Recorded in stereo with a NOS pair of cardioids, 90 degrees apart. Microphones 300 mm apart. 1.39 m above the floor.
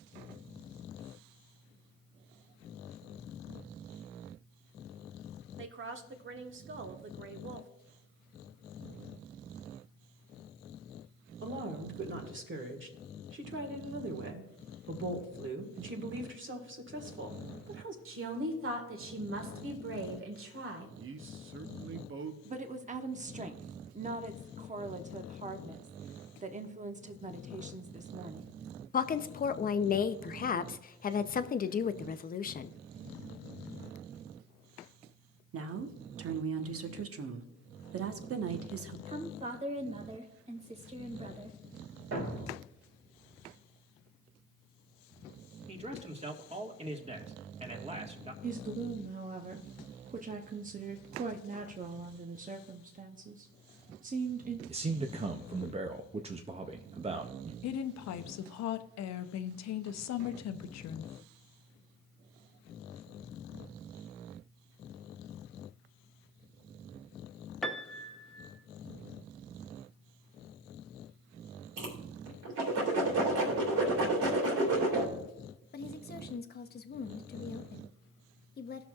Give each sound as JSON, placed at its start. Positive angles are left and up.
{"t": 5.6, "sound": "a woman speaking", "azimuth_deg": -45, "distance_m": 1.3}
{"t": 11.4, "sound": "a woman speaking", "azimuth_deg": -45, "distance_m": 1.7}
{"t": 18.1, "sound": "a woman speaking", "azimuth_deg": -50, "distance_m": 1.8}
{"t": 21.0, "sound": "a man speaking", "azimuth_deg": -45, "distance_m": 1.0}
{"t": 22.4, "sound": "a woman speaking", "azimuth_deg": -25, "distance_m": 1.0}
{"t": 28.9, "sound": "a woman speaking", "azimuth_deg": 30, "distance_m": 0.6}
{"t": 35.5, "sound": "a woman speaking", "azimuth_deg": -50, "distance_m": 1.2}
{"t": 39.1, "sound": "a woman speaking", "azimuth_deg": -25, "distance_m": 1.8}
{"t": 42.1, "sound": "a thud", "azimuth_deg": -60, "distance_m": 2.5}
{"t": 45.7, "sound": "a man speaking", "azimuth_deg": -20, "distance_m": 1.8}
{"t": 48.4, "sound": "a woman speaking", "azimuth_deg": -30, "distance_m": 0.7}
{"t": 54.7, "sound": "a man speaking", "azimuth_deg": -20, "distance_m": 0.6}
{"t": 57.6, "sound": "a woman speaking", "azimuth_deg": 65, "distance_m": 0.7}
{"t": 67.6, "sound": "a piano", "azimuth_deg": 0, "distance_m": 0.7}
{"t": 71.8, "sound": "a whoosh", "azimuth_deg": -65, "distance_m": 2.5}
{"t": 75.7, "sound": "a woman speaking", "azimuth_deg": 35, "distance_m": 0.9}